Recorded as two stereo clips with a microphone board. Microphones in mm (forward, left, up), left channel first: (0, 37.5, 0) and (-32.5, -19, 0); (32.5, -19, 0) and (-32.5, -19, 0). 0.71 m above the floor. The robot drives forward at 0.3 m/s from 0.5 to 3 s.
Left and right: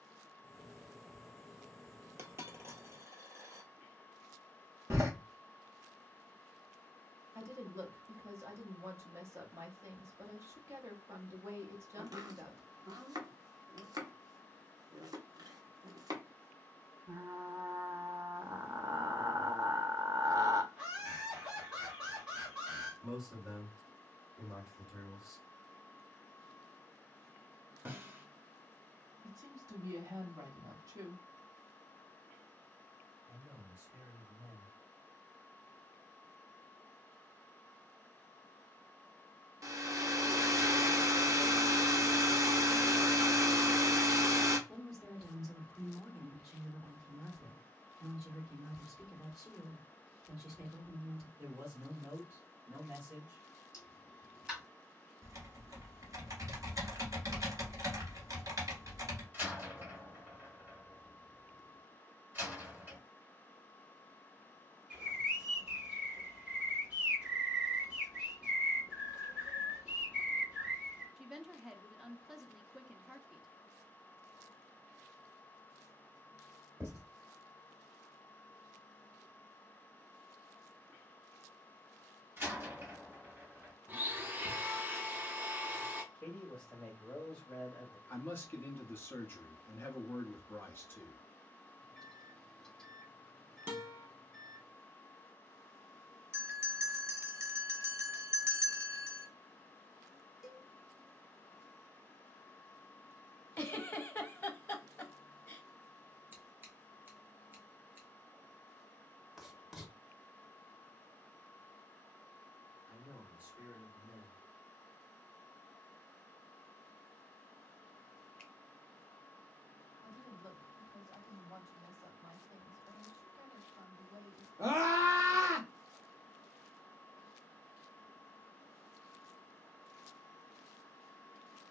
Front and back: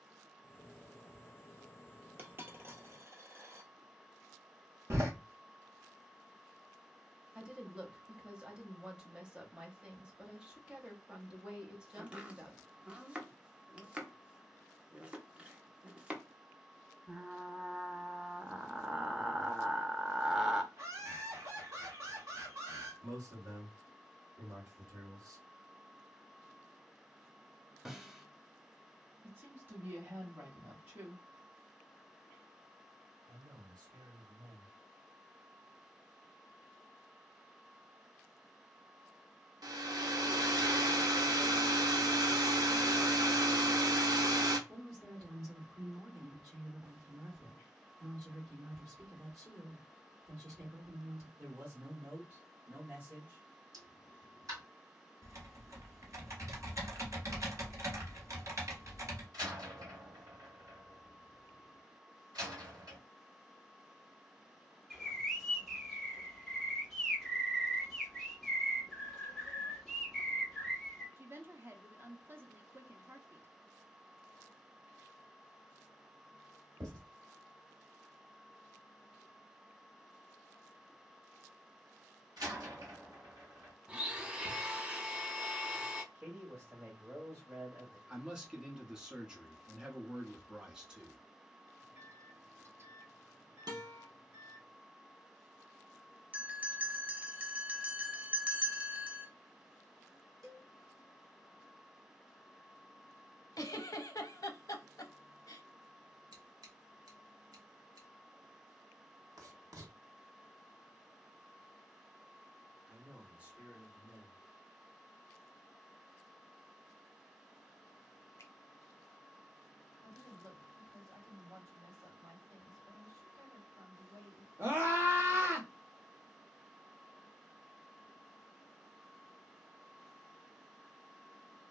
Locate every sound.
2.2 s a dropped coin: 135° right, 0.9 m; by 3.7 s 150° right, 1.0 m
4.9 s a door slam: 150° right, 0.9 m
7.3 s a woman speaking: 110° right, 0.8 m
12.0 s chopping: 105° right, 0.6 m
17.1 s frying: 100° right, 0.5 m
20.7 s laughter: 165° left, 1.4 m
23.0 s a man speaking: 165° left, 1.7 m
27.9 s a snare drum: 100° right, 0.6 m
29.2 s a woman speaking: 125° right, 1.1 m
33.3 s a man speaking: straight behind, 1.8 m
39.6 s a hair dryer: 160° right, 0.6 m
44.7 s a woman speaking: 155° left, 1.5 m
51.4 s a man speaking: 140° right, 1.2 m
53.7 s a pop: 165° left, 1.7 m
55.2 s typing on a keyboard: 145° right, 1.5 m
59.3 s a door slam: straight behind, 1.7 m
64.9 s a bird: 75° right, 1.1 m
71.2 s a woman speaking: 160° left, 0.6 m
76.8 s writing: 175° right, 1.7 m
82.4 s a door slam: 175° right, 1.2 m
83.9 s a blender: 120° right, 0.6 m
86.1 s a man speaking: 130° left, 1.0 m
88.1 s a man speaking: 105° left, 1.1 m
91.8 s a microwave: 140° left, 0.7 m
93.7 s a guitar: straight behind, 0.9 m
96.3 s a bell: 125° right, 0.5 m
100.4 s a cowbell: 155° left, 1.1 m
103.6 s a giggle: 5° left, 0.6 m
106.3 s scissors: straight behind, 0.8 m
109.4 s writing: 155° left, 0.8 m
112.9 s a man speaking: 145° right, 1.1 m
118.4 s a finger snap: 10° right, 0.6 m
120.0 s a woman speaking: 150° right, 1.4 m
124.6 s a scream: 140° right, 1.0 m